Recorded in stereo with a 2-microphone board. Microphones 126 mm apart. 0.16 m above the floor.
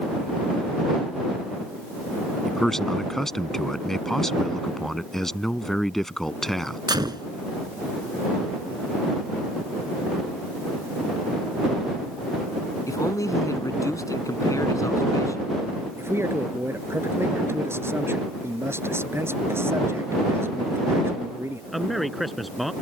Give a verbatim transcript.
A person unaccustomed to it may possibly look upon it as no very difficult task. If only he had reduced and compared his observation. If we are to avoid a perfectly gratuitous assumption, we must dispense with the subject as one of the actual ingredients. A Merry Christmas, Bob.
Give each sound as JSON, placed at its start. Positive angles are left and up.
{"t": 2.5, "sound": "a man speaking", "side_deg": 5}
{"t": 6.9, "sound": "a gunshot", "side_deg": -35}
{"t": 12.9, "sound": "a man speaking", "side_deg": 25}
{"t": 16.0, "sound": "a man speaking", "side_deg": -20}
{"t": 21.7, "sound": "a man speaking", "side_deg": 0}